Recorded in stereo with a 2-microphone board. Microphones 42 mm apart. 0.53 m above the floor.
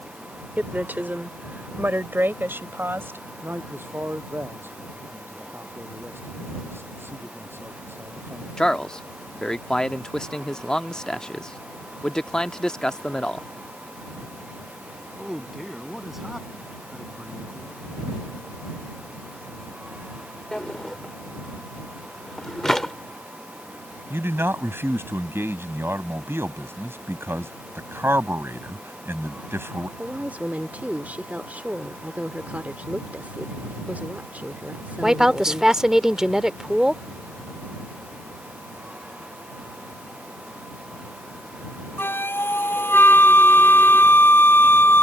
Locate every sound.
0.6 s a woman speaking: 45° right (ahead or behind); by 3.2 s 70° right (ahead or behind)
3.4 s a man speaking: 65° right (ahead or behind)
8.6 s a man speaking: 15° left (ahead or behind)
15.2 s a man speaking: 10° right (ahead or behind)
20.5 s a drawer: 10° left (ahead or behind)
24.1 s a man speaking: 75° right (ahead or behind)
30.0 s a woman speaking: 45° right (ahead or behind)
35.0 s a woman speaking: 15° right (ahead or behind)
42.0 s a flute: 65° left (ahead or behind)